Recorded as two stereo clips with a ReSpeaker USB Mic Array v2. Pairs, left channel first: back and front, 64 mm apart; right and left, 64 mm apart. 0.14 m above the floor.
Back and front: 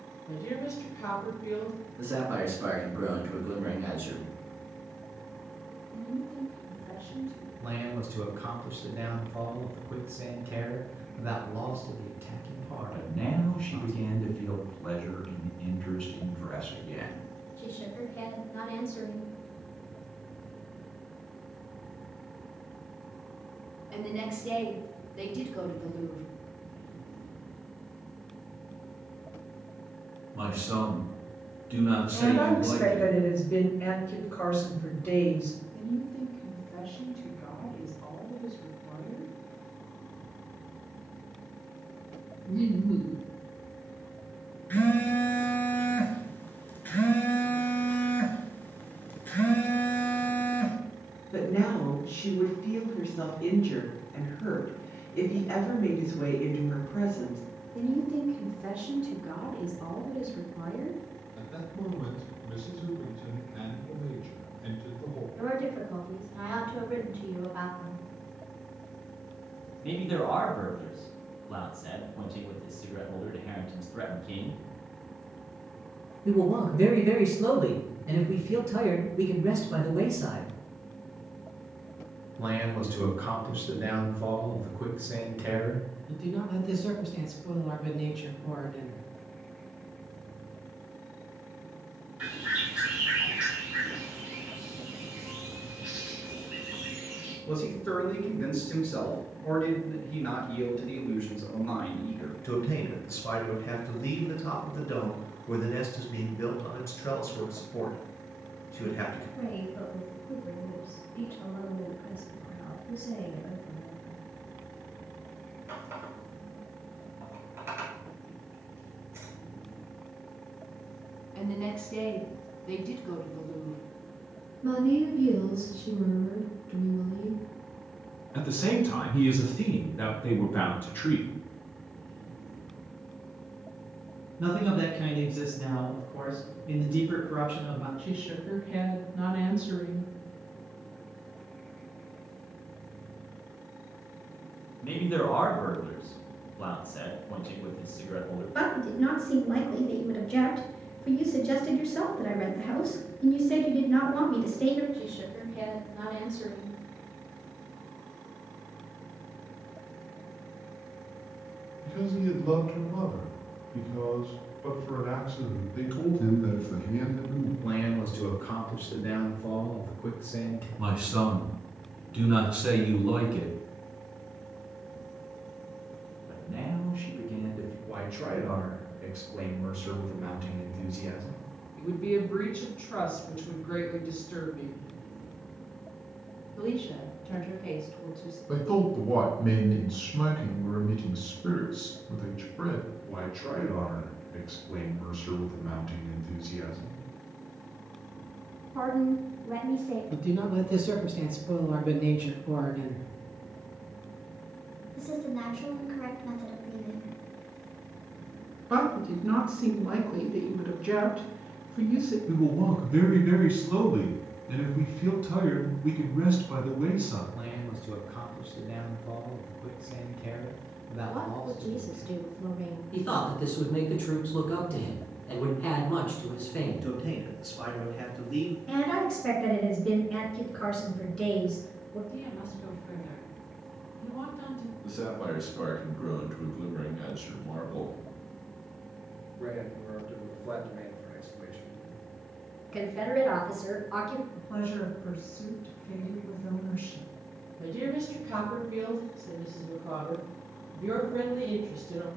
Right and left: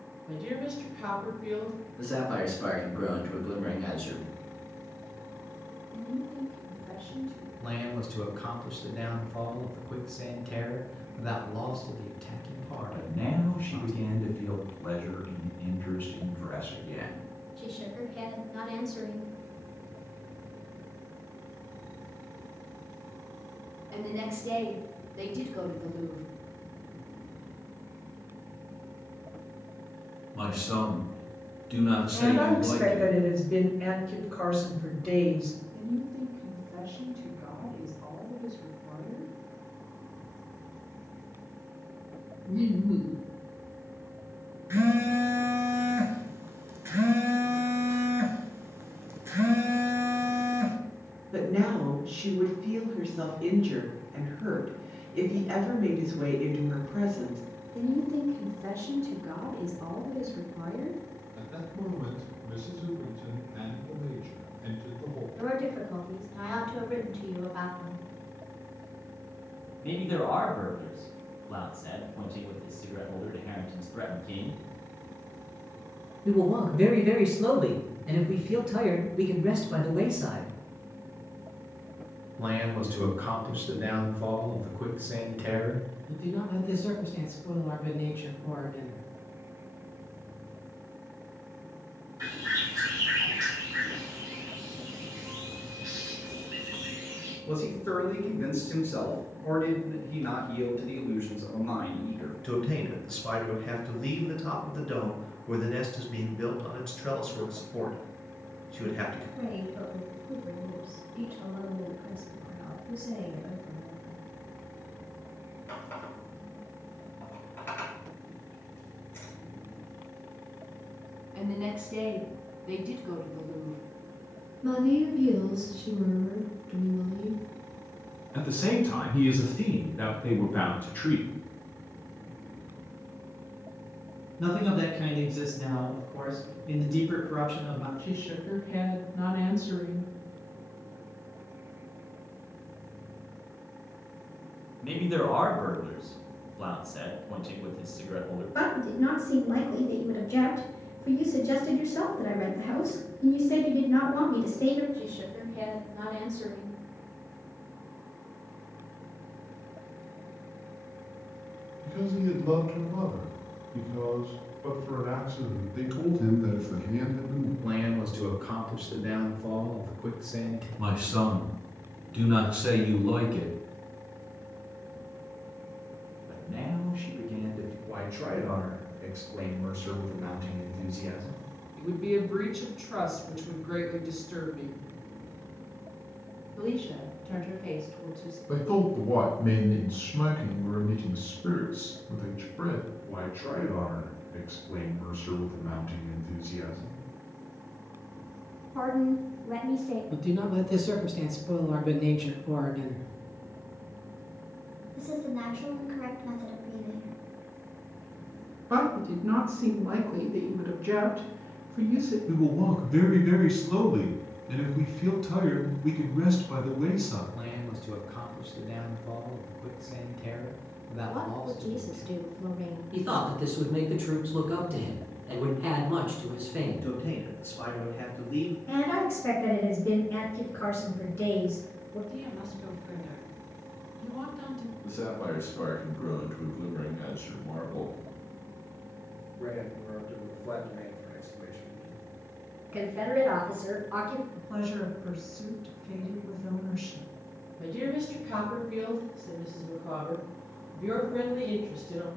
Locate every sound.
0.3 s a woman speaking: 170° left, 1.8 m
2.0 s a man speaking: 20° right, 1.7 m
5.9 s a woman speaking: 25° right, 2 m
7.6 s a man speaking: 10° right, 1.3 m
12.9 s a man speaking: 115° right, 1.4 m
17.6 s a woman speaking: 175° right, 1.6 m
23.9 s a woman speaking: 70° left, 1.8 m
30.3 s a man speaking: 5° left, 1.8 m
32.1 s a woman speaking: 165° right, 1.7 m
35.7 s a woman speaking: 85° left, 1.4 m
42.5 s laughter: 125° left, 1.2 m
44.7 s a phone buzzing: 130° left, 0.5 m
51.3 s a woman speaking: 150° left, 1.5 m
57.7 s a woman speaking: 65° left, 2.0 m
61.4 s a man speaking: 50° left, 1.5 m
65.3 s a woman speaking: 20° left, 1.8 m
69.8 s a man speaking: 85° right, 1.1 m
76.2 s a man speaking: 20° left, 1.9 m
82.4 s a man speaking: 45° left, 1.5 m
86.1 s a man speaking: 95° right, 1.4 m
92.2 s a bird: 65° left, 1.9 m
97.5 s a man speaking: 115° right, 1.7 m
102.4 s a man speaking: 165° right, 1.5 m
109.4 s a woman speaking: 140° left, 1.7 m
115.7 s a running tap: 40° right, 1.8 m
121.3 s a woman speaking: 130° left, 1.2 m
124.6 s a woman speaking: 20° left, 1.2 m
128.3 s a man speaking: 140° right, 1.5 m
134.4 s a man speaking: 10° right, 1.4 m
138.0 s a woman speaking: 65° right, 1.9 m
144.8 s a man speaking: 175° right, 1.1 m
148.6 s a woman speaking: 105° right, 1.7 m
154.9 s a woman speaking: 75° left, 1.9 m
161.8 s a man speaking: 70° left, 2 m
165.8 s a man speaking: 160° left, 1.1 m
167.6 s a man speaking: 160° left, 2.0 m
170.8 s a man speaking: 50° left, 1.2 m
176.3 s a man speaking: 40° left, 1.7 m
177.9 s a man speaking: 55° left, 2.0 m
181.8 s a woman speaking: straight behind, 1.3 m
186.6 s a woman speaking: 125° right, 1.4 m
188.5 s a man speaking: 105° right, 1.1 m
193.1 s a man speaking: 100° right, 1.9 m
198.8 s a woman speaking: 15° left, 1.3 m
200.1 s a man speaking: 5° right, 1.1 m
205.0 s a woman speaking: 90° left, 1.7 m
208.7 s a woman speaking: 65° left, 1.3 m
212.3 s a man speaking: 5° right, 1.3 m
217.3 s a man speaking: straight ahead, 1.2 m
221.1 s a woman speaking: 20° left, 1.1 m
222.9 s a man speaking: 135° left, 1.5 m
226.8 s a man speaking: 90° right, 1.7 m
228.7 s a woman speaking: 110° right, 1.4 m
232.1 s a woman speaking: 175° right, 1.8 m
234.8 s a man speaking: 85° right, 1.5 m
239.4 s a man speaking: 65° right, 1.5 m
242.7 s a woman speaking: 90° left, 1.2 m
244.3 s a woman speaking: 175° right, 1.2 m
247.6 s a woman speaking: 10° left, 1.9 m